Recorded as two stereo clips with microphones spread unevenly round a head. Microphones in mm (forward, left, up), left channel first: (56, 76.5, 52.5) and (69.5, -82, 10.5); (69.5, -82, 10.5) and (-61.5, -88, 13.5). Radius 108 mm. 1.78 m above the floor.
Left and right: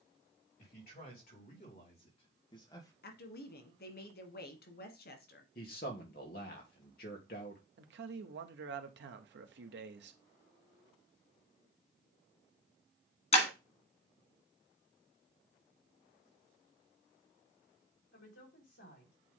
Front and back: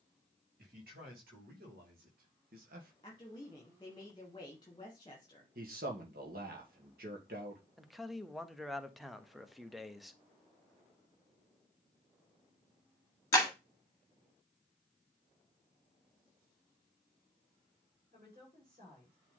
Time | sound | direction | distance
0.6 | a man speaking | 145° left | 3 m
3.0 | a woman speaking | 75° left | 1.5 m
5.5 | a man speaking | 140° left | 1.5 m
7.8 | a man speaking | 90° right | 1.1 m
13.3 | breaking glass | 75° left | 1.8 m
18.1 | a woman speaking | 120° left | 5.5 m